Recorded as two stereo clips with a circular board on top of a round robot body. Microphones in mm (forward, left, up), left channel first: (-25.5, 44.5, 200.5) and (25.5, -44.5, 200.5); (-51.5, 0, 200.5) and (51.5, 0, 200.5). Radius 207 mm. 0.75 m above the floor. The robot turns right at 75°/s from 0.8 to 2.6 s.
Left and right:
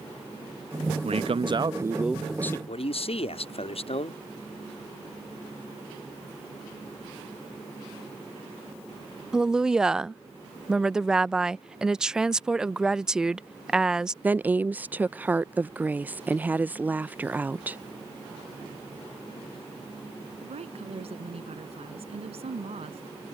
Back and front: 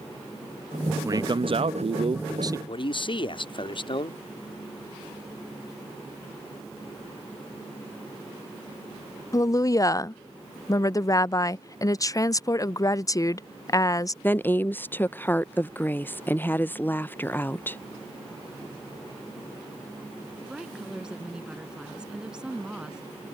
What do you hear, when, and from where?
1.0 s a man speaking: 60° right; by 2.6 s 55° left
2.7 s a man speaking: 140° left
9.3 s a woman speaking: 140° right
14.2 s a woman speaking: 125° right
20.4 s a woman speaking: 80° right